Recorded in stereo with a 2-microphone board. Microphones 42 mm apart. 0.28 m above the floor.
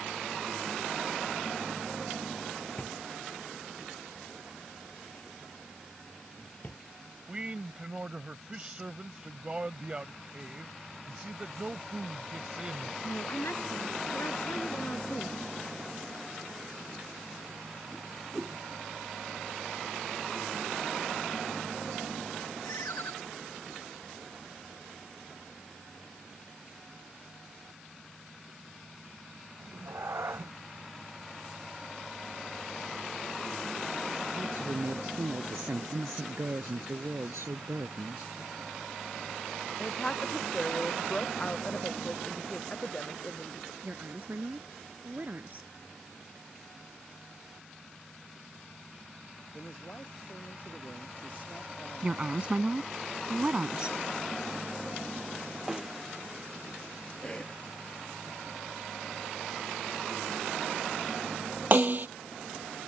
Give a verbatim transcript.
Queen can order her fish servants to guard the outer cave and see that no food gets in. No, in that case, there are flames in our food. It would make criminal to send innocent girls into the world so burdened. An attack of hysteria broke out at Olympus and became epidemic in the region. Your arms, my lord? What arms? When his wife came into the room, he snapped down... Your arms, my lord? What arms?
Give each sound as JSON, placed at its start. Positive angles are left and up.
{"t": 2.8, "sound": "a drawer", "side_deg": 35}
{"t": 7.3, "sound": "a man speaking", "side_deg": -25}
{"t": 13.0, "sound": "a woman speaking", "side_deg": 75}
{"t": 17.9, "sound": "a whoosh", "side_deg": 0}
{"t": 22.6, "sound": "a ringtone", "side_deg": 80}
{"t": 29.6, "sound": "a cat meowing", "side_deg": -80}
{"t": 34.4, "sound": "a woman speaking", "side_deg": -70}
{"t": 39.8, "sound": "a woman speaking", "side_deg": 25}
{"t": 43.8, "sound": "a woman speaking", "side_deg": -40}
{"t": 49.5, "sound": "a man speaking", "side_deg": 45}
{"t": 52.0, "sound": "a woman speaking", "side_deg": -25}
{"t": 55.7, "sound": "a snare drum", "side_deg": -10}
{"t": 57.2, "sound": "a cough", "side_deg": 20}
{"t": 61.7, "sound": "a snare drum", "side_deg": -45}